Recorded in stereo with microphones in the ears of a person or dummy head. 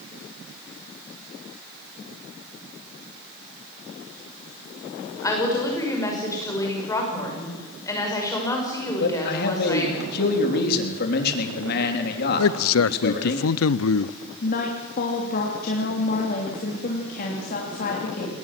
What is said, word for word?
I will deliver your message to Lady Throckmorton, and as I shall not see you but again... I have a I... peculiar reason for mentioning the man in a yacht. Exactly, to Fontainebleau. Nightfall brought General Marlanx in from the camps outside the gate.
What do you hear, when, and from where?
5.2 s a woman speaking: 10° left (ahead or behind), 5.5 m
9.0 s a man speaking: 65° left (ahead or behind), 3.5 m
12.4 s a man speaking: 75° left (ahead or behind), 0.6 m
14.4 s a woman speaking: 55° left (ahead or behind), 3 m